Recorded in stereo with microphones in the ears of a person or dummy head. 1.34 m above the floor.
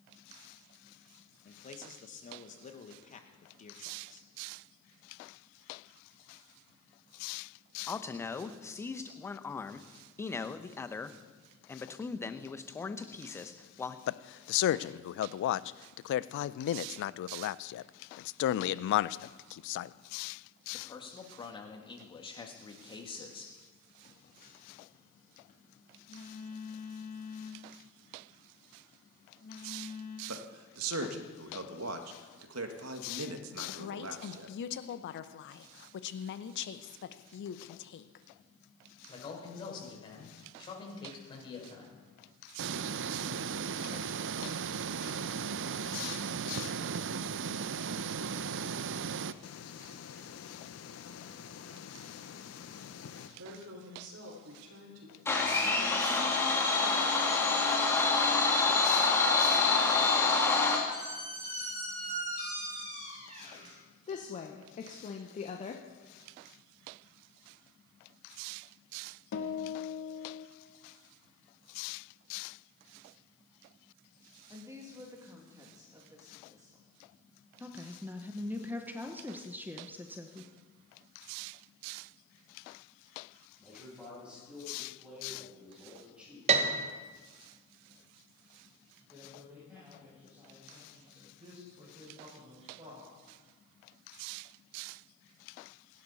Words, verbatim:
In places, the snow was literally packed with deer tracks. Altano seized one arm, Ino the other, and between them he was torn to pieces while... But the surgeon, who held the watch, declared five minutes not to have elapsed yet, and sternly admonished them to keep silent. The personal pronoun in English has three cases. But the surgeon, who held the watch, declared five minutes not to have elapsed yet. Bright and beautiful butterfly, which many chase but few can take. Like all things else in Japan, shopping takes plenty of time. Churchill himself returned to... This way, explained the other. I've not had a new pair of trousers this year, said Sophie. Measured by the skill displayed at the result achieved. Therefore, we have exercised this was his utmost thought.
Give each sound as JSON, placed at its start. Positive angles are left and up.
{"t": 1.4, "sound": "a man speaking", "side_deg": 40, "distance_m": 1.6}
{"t": 7.9, "sound": "a man speaking", "side_deg": 15, "distance_m": 0.9}
{"t": 14.1, "sound": "a man speaking", "side_deg": 70, "distance_m": 0.5}
{"t": 20.7, "sound": "a man speaking", "side_deg": 25, "distance_m": 1.9}
{"t": 24.0, "sound": "a phone buzzing", "side_deg": 45, "distance_m": 3.5}
{"t": 30.3, "sound": "a man speaking", "side_deg": -85, "distance_m": 1.6}
{"t": 33.7, "sound": "a woman speaking", "side_deg": 65, "distance_m": 1.0}
{"t": 39.1, "sound": "a man speaking", "side_deg": 30, "distance_m": 5.0}
{"t": 42.6, "sound": "a hiss", "side_deg": -65, "distance_m": 0.5}
{"t": 49.4, "sound": "a hiss", "side_deg": 70, "distance_m": 1.3}
{"t": 53.4, "sound": "a woman speaking", "side_deg": -90, "distance_m": 3.5}
{"t": 55.2, "sound": "a blender", "side_deg": 15, "distance_m": 3.0}
{"t": 60.9, "sound": "a squeak", "side_deg": -40, "distance_m": 3.5}
{"t": 64.1, "sound": "a woman speaking", "side_deg": 35, "distance_m": 1.2}
{"t": 69.3, "sound": "a guitar", "side_deg": 65, "distance_m": 1.7}
{"t": 74.5, "sound": "a woman speaking", "side_deg": -15, "distance_m": 2.5}
{"t": 77.6, "sound": "a woman speaking", "side_deg": -10, "distance_m": 1.0}
{"t": 83.6, "sound": "a man speaking", "side_deg": -5, "distance_m": 8.0}
{"t": 86.5, "sound": "a piano", "side_deg": -35, "distance_m": 1.2}
{"t": 89.1, "sound": "a man speaking", "side_deg": -10, "distance_m": 9.5}
{"t": 91.4, "sound": "a man speaking", "side_deg": -30, "distance_m": 6.0}